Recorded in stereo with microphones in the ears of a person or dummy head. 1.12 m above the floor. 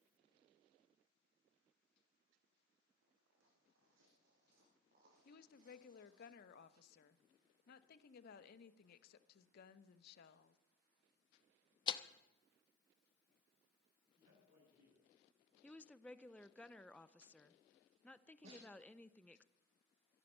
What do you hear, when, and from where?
3.0 s footsteps: 70° right (ahead or behind), 3.5 m; by 6.2 s 45° right (ahead or behind), 5 m
5.2 s a woman speaking: 55° left (ahead or behind), 0.9 m
11.9 s tearing paper: 25° left (ahead or behind), 0.8 m
14.2 s a man speaking: 55° right (ahead or behind), 7.5 m
15.6 s a woman speaking: centre (ahead or behind), 0.6 m
18.4 s a snare drum: 70° right (ahead or behind), 9 m